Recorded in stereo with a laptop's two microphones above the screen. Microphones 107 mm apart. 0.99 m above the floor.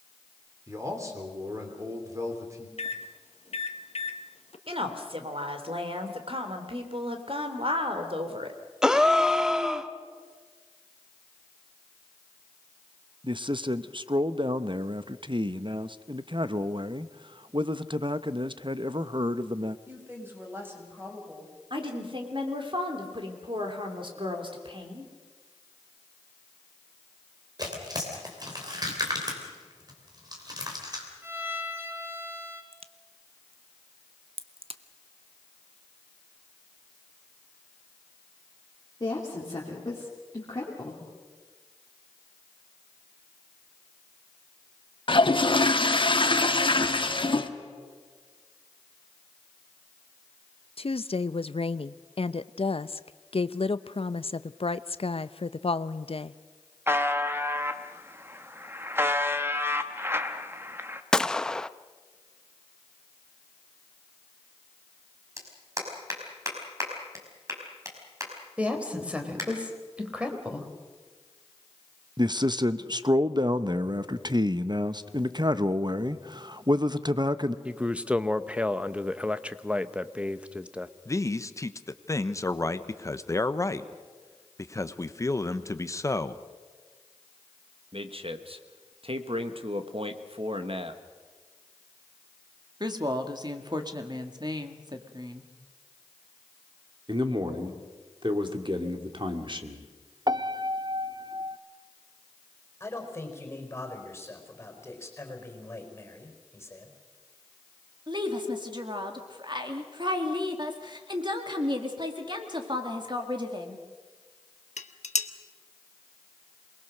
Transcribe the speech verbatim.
He also wore an old velvety... In all civilized lands, the common people have gone wild over it. The assistant strolled down there after tea and asked, in a casual way, whether the tobacconist had ever heard of the man. Few things were less improbable. I didn't think men were fond of putting poor, harmless girls to pain. The absence of it was incredible. Tuesday was rainy, and at dusk gave little promise of a bright sky for the following day. The absence of it was incredible. The assistant strolled down there after tea and asked, in a casual way, whether the tobacco... He grew still more pale under the electric light that bathed his death. These teach that things are right because they are right, because we feel them to be so. Midships, tapering to a point fore and aft. Griswold is the unfortunate man's name, said Green. In the morning, there was the getting of the time machine. I don't think you need bother yourself about Dick's ever being late, Mary, he said. Leave us, Mister Gerard. Pray, pray leave us, and don't come near this place again till Father has got rid of him.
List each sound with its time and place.
0.7 s a man speaking: 25° right (ahead or behind), 3 m
2.8 s a microwave: 65° left (ahead or behind), 1.2 m
4.7 s a woman speaking: 55° right (ahead or behind), 3 m
8.8 s a gasp: 5° right (ahead or behind), 1.0 m
13.2 s a man speaking: 45° right (ahead or behind), 0.7 m
19.9 s a woman speaking: 20° right (ahead or behind), 5.5 m
21.7 s a woman speaking: 50° right (ahead or behind), 3.5 m
27.6 s tearing paper: 35° right (ahead or behind), 3 m
31.2 s a violin: 20° right (ahead or behind), 2 m
32.7 s a crack: 60° right (ahead or behind), 1.0 m
39.0 s a woman speaking: 35° left (ahead or behind), 3 m
45.1 s a toilet flushing: 45° left (ahead or behind), 1.1 m
50.8 s a woman speaking: 55° left (ahead or behind), 0.6 m
56.9 s a buzzer: 20° right (ahead or behind), 0.8 m
61.1 s a gunshot: 5° left (ahead or behind), 0.5 m
65.4 s a clap: 25° right (ahead or behind), 5 m
68.6 s a woman speaking: 10° right (ahead or behind), 4 m
72.2 s a man speaking: 40° right (ahead or behind), 0.9 m
77.7 s a man speaking: 10° right (ahead or behind), 1.0 m
81.0 s a man speaking: 25° left (ahead or behind), 1.0 m
87.9 s a man speaking: 55° right (ahead or behind), 1.6 m
92.8 s a woman speaking: 40° right (ahead or behind), 1.8 m
97.1 s a man speaking: 45° right (ahead or behind), 2.5 m
100.3 s a piano: 40° right (ahead or behind), 0.8 m
102.8 s a man speaking: 20° left (ahead or behind), 4.5 m
108.1 s a woman speaking: 40° right (ahead or behind), 2 m
114.8 s dishes clattering: 85° left, 1.0 m